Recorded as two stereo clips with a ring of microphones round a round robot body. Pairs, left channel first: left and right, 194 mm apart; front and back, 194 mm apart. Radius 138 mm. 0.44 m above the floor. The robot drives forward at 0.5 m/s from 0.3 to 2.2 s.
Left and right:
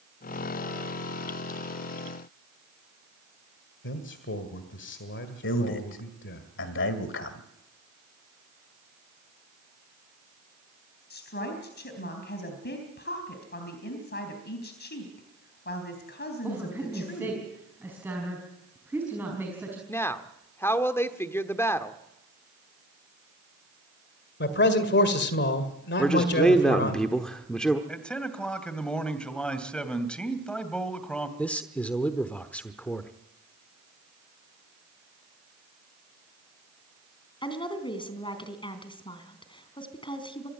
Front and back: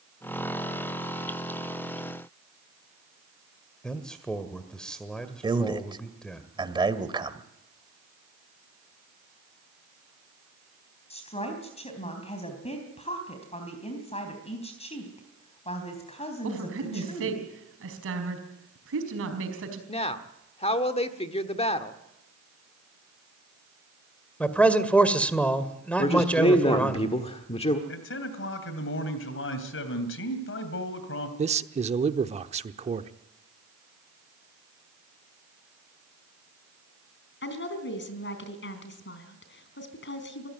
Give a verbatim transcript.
Henceforward the slightest Build fall it, will be death. And I will come. Striped Chipmunk has a big pocket on the inside of each cheek, while his cousins oh, of the tree... sake, I stammered. Please do not make such a... Now, how will they figure the battle? My present force is small, not We're much just plain mountain people. Which are... At ten o'clock in the morning, July seventeenth, I bowl across... This is a LibriVox recording. And another reason Raggedy Andy smiled was because he will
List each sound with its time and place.
3.8 s a man speaking: 85° left, 1.7 m
5.4 s a man speaking: 115° left, 1.8 m
11.1 s a woman speaking: 60° left, 3.5 m
16.4 s a woman speaking: 175° right, 4.5 m
19.9 s a woman speaking: 20° left, 1.4 m
24.4 s a man speaking: 80° left, 2 m
26.0 s a man speaking: 5° left, 1.3 m
27.9 s a man speaking: 5° left, 2.5 m
31.4 s a man speaking: 170° left, 0.9 m
37.4 s a woman speaking: 25° left, 3.5 m